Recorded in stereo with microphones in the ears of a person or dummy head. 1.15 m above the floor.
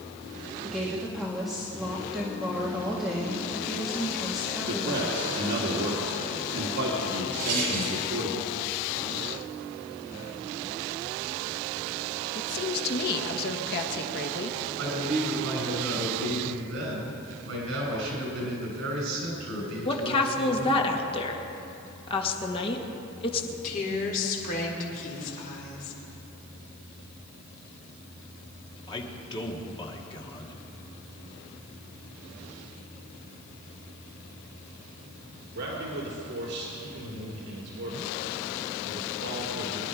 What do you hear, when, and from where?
0.6 s a woman speaking: centre (ahead or behind), 1.5 m
4.7 s a man speaking: 60° right (ahead or behind), 2 m
7.4 s a rattle: 45° right (ahead or behind), 4.5 m
12.3 s a woman speaking: 55° left (ahead or behind), 1.5 m
14.8 s a man speaking: 75° right (ahead or behind), 5.5 m
19.9 s a woman speaking: 30° left (ahead or behind), 1.8 m
23.5 s a woman speaking: 45° left (ahead or behind), 4 m
28.9 s a man speaking: 30° left (ahead or behind), 2 m
35.5 s a man speaking: 60° right (ahead or behind), 3 m